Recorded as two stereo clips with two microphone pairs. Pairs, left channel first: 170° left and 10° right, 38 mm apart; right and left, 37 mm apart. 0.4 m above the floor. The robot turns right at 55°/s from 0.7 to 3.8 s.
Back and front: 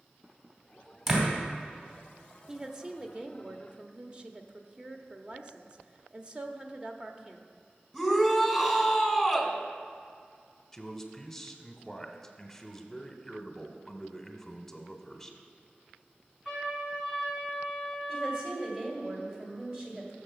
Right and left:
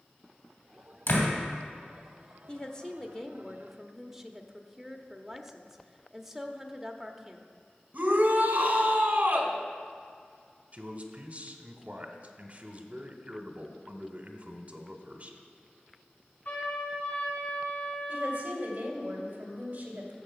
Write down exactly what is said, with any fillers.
He had seen the game warden from whom she had procured her license, and so hunted up our camp. She loves peace and quiet, and feels very irritable under the influence of a person. He had seen the game warden from whom she had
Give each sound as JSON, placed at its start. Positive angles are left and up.
{"t": 1.1, "sound": "a door slam", "azimuth_deg": -95, "distance_m": 2.5}
{"t": 2.5, "sound": "a woman speaking", "azimuth_deg": -60, "distance_m": 0.8}
{"t": 7.9, "sound": "a shout", "azimuth_deg": 75, "distance_m": 1.9}
{"t": 10.7, "sound": "a man speaking", "azimuth_deg": 95, "distance_m": 1.1}
{"t": 16.4, "sound": "a trumpet", "azimuth_deg": -85, "distance_m": 4.0}
{"t": 18.1, "sound": "a woman speaking", "azimuth_deg": 45, "distance_m": 2.5}